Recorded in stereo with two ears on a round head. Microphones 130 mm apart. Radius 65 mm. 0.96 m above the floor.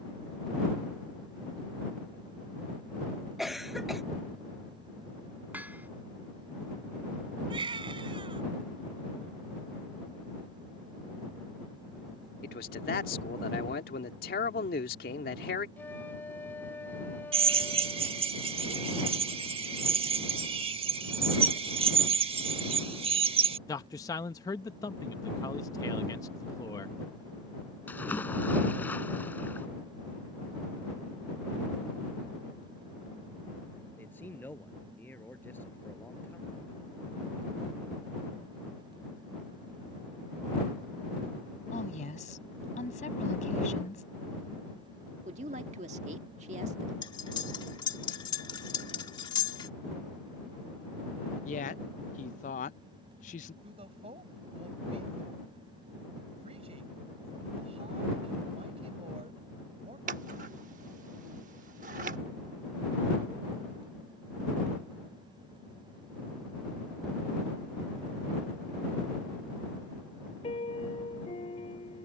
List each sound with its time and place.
3.4 s a cough: centre (ahead or behind)
5.5 s hammering: 10° right (ahead or behind)
7.5 s a baby crying: 35° right (ahead or behind)
12.4 s a man speaking: 70° left (ahead or behind)
15.8 s a flute: 15° left (ahead or behind)
17.3 s a drill: 40° right (ahead or behind)
23.7 s a man speaking: 25° left (ahead or behind)
27.9 s a splash: 10° left (ahead or behind)
34.0 s a man speaking: 15° left (ahead or behind)
41.7 s a woman speaking: 50° left (ahead or behind)
45.2 s a woman speaking: 50° right (ahead or behind)
47.0 s cutlery clinking: 30° left (ahead or behind)
51.5 s a woman speaking: 55° left (ahead or behind)
53.6 s a woman speaking: 40° right (ahead or behind)
60.1 s scissors: 60° right (ahead or behind)
70.4 s a piano: 40° left (ahead or behind)